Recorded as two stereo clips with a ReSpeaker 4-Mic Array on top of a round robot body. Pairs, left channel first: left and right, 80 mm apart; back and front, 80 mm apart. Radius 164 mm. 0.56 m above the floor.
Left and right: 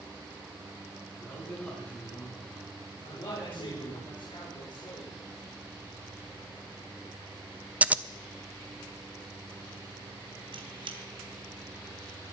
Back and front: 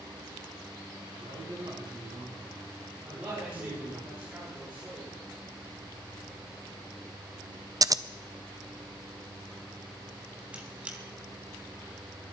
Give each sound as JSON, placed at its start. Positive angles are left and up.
{"t": 1.2, "sound": "a man speaking", "azimuth_deg": 10, "distance_m": 7.0}
{"t": 3.0, "sound": "a man speaking", "azimuth_deg": 70, "distance_m": 9.5}
{"t": 7.8, "sound": "scissors", "azimuth_deg": -25, "distance_m": 0.7}
{"t": 10.5, "sound": "a squeak", "azimuth_deg": -75, "distance_m": 1.8}